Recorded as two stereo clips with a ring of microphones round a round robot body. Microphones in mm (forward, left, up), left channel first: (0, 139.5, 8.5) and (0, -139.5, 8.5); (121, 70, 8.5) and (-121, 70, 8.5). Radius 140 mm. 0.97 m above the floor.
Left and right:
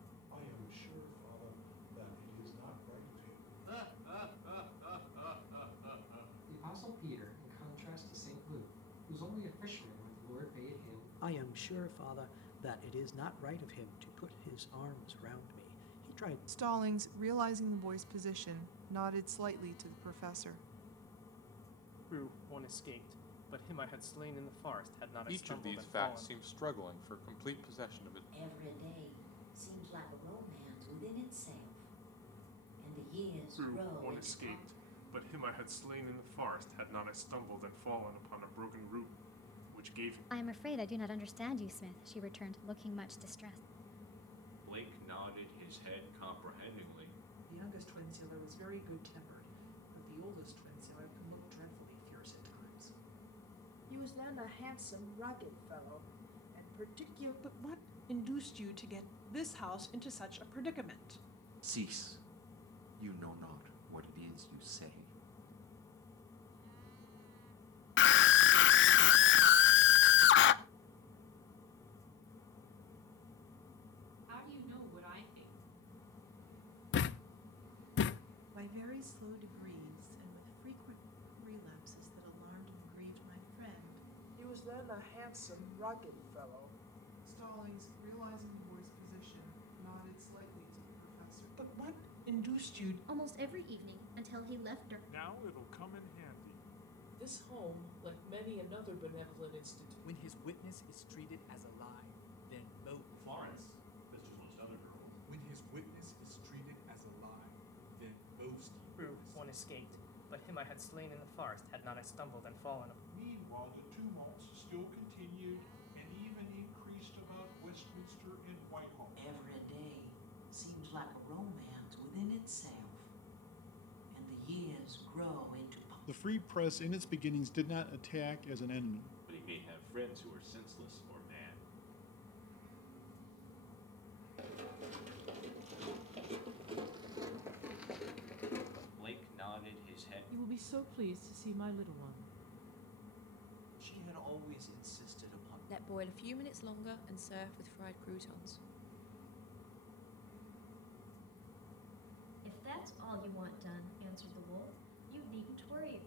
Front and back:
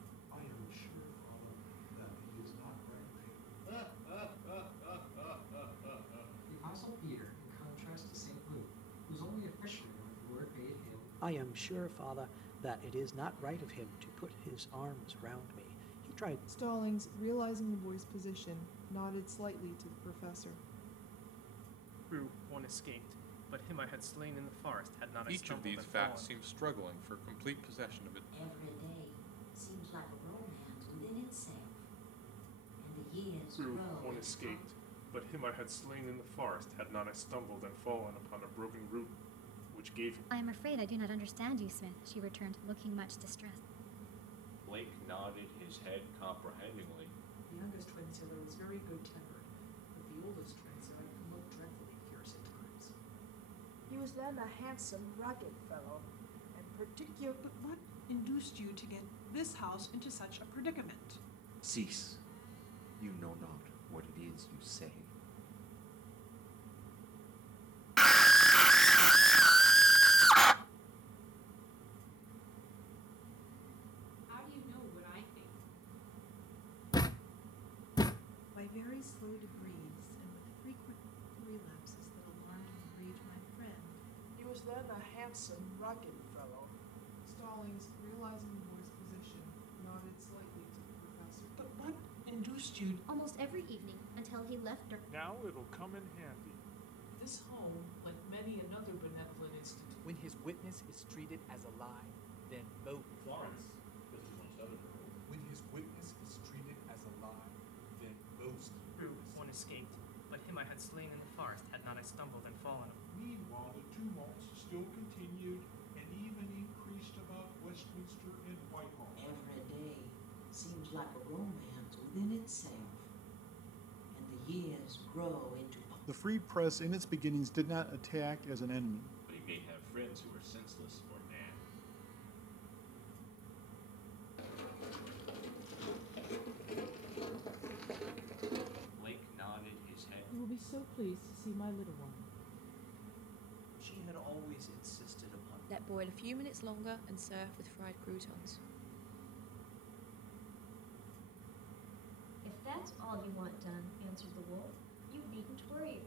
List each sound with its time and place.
0.3 s a man speaking: 20° right, 8 m
3.6 s laughter: 65° right, 6 m
6.5 s a man speaking: 10° right, 9.5 m
11.2 s a man speaking: 95° left, 1.0 m
16.5 s a woman speaking: 70° right, 0.5 m
22.1 s a man speaking: 165° left, 1.3 m
25.3 s a man speaking: 160° left, 1.1 m
28.3 s a woman speaking: 25° right, 4.5 m
33.6 s a man speaking: 115° right, 2 m
40.3 s a woman speaking: straight behind, 0.8 m
44.7 s a man speaking: 130° right, 3.5 m
47.5 s a woman speaking: 50° right, 4.5 m
53.9 s a woman speaking: 165° right, 2.5 m
57.4 s a woman speaking: straight ahead, 1.5 m
61.6 s a man speaking: 125° right, 1.6 m
68.0 s a scream: 90° left, 0.7 m
74.3 s a woman speaking: 55° right, 4 m
76.9 s a thud: 65° left, 0.5 m
78.5 s a woman speaking: 45° right, 2.5 m
84.4 s a woman speaking: 170° right, 3 m
87.2 s a woman speaking: 60° right, 6 m
91.6 s a woman speaking: 145° right, 4 m
93.1 s a woman speaking: 145° right, 1.6 m
95.1 s a man speaking: 95° left, 0.8 m
97.2 s a woman speaking: 15° right, 4.5 m
100.0 s a man speaking: 95° left, 1.1 m
103.1 s a man speaking: 60° right, 4 m
105.3 s a man speaking: 140° right, 4 m
109.0 s a man speaking: 10° left, 1.8 m
113.1 s a man speaking: 70° right, 7 m
119.2 s a woman speaking: 75° right, 6.5 m
126.1 s a man speaking: 115° left, 0.8 m
129.3 s a man speaking: 160° right, 2.5 m
134.4 s running footsteps: 30° right, 2 m; by 138.9 s 155° left, 1.0 m
139.0 s a man speaking: straight ahead, 3.5 m
140.3 s a woman speaking: 70° right, 0.6 m
143.8 s a man speaking: 130° right, 3 m
145.7 s a woman speaking: 135° left, 0.7 m
152.4 s a woman speaking: 140° right, 5 m